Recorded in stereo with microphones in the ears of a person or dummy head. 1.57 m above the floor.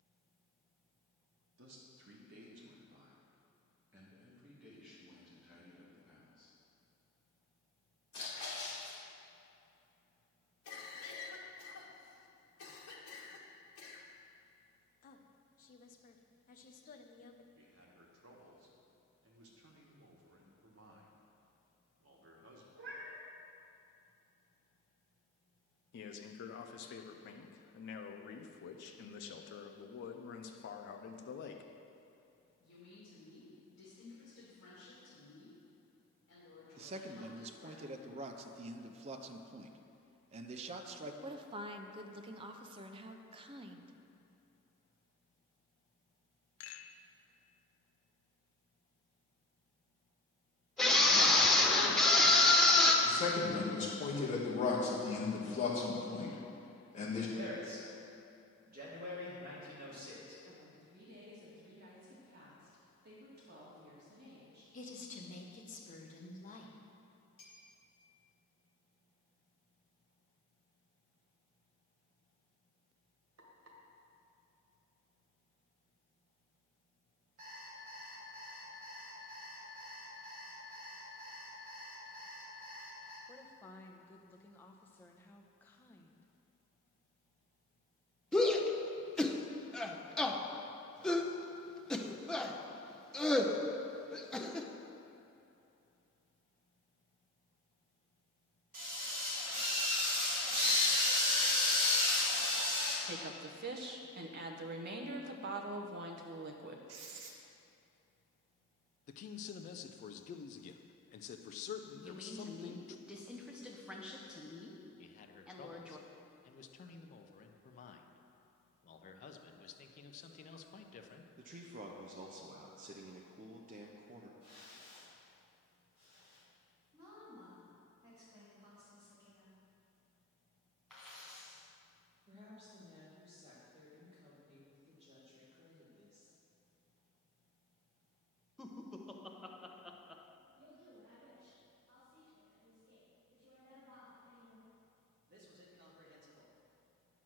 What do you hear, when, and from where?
1.6 s a man speaking: 75° right (ahead or behind), 1.3 m; by 6.5 s 10° left (ahead or behind), 4.5 m
8.1 s a splash: 30° left (ahead or behind), 3.5 m
10.7 s a cough: 90° left, 2.0 m
15.0 s a woman speaking: 50° left (ahead or behind), 0.8 m
17.6 s a man speaking: 75° right (ahead or behind), 1.4 m
22.8 s a cat meowing: 60° right (ahead or behind), 2 m
25.9 s a man speaking: 65° left (ahead or behind), 0.6 m
32.6 s a woman speaking: 80° left, 2.5 m
36.8 s a man speaking: 40° right (ahead or behind), 0.7 m
41.2 s a woman speaking: 30° right (ahead or behind), 0.6 m
46.6 s a rattle: 85° left, 0.6 m
50.8 s a scream: centre (ahead or behind), 1.5 m
53.0 s a man speaking: 45° left (ahead or behind), 1.7 m
57.4 s a man speaking: 45° right (ahead or behind), 2 m
60.5 s a woman speaking: 50° right (ahead or behind), 2.0 m
64.7 s a woman speaking: 45° left (ahead or behind), 1.2 m
67.4 s a clink: 75° left (ahead or behind), 3 m
73.4 s frying: 85° right, 1.4 m
77.4 s an alarm clock: 40° right (ahead or behind), 2 m
83.3 s a woman speaking: 10° left (ahead or behind), 0.9 m
88.3 s a shout: centre (ahead or behind), 0.7 m
98.7 s a drill: 40° right (ahead or behind), 3 m
103.0 s a woman speaking: 50° right (ahead or behind), 0.8 m
106.9 s writing: 70° right (ahead or behind), 1.0 m
109.1 s a man speaking: 45° left (ahead or behind), 0.5 m
112.0 s a woman speaking: centre (ahead or behind), 0.8 m
115.0 s a man speaking: 45° left (ahead or behind), 0.8 m
121.4 s a man speaking: 35° right (ahead or behind), 0.7 m
124.4 s a whoosh: 35° left (ahead or behind), 3.5 m
126.9 s a woman speaking: 15° right (ahead or behind), 3 m
130.9 s a dropped coin: 5° left (ahead or behind), 3.5 m
132.3 s a woman speaking: 25° right (ahead or behind), 2 m
138.6 s laughter: 5° right (ahead or behind), 0.8 m
140.5 s a woman speaking: 55° right (ahead or behind), 2.5 m
145.3 s a man speaking: 50° right (ahead or behind), 2 m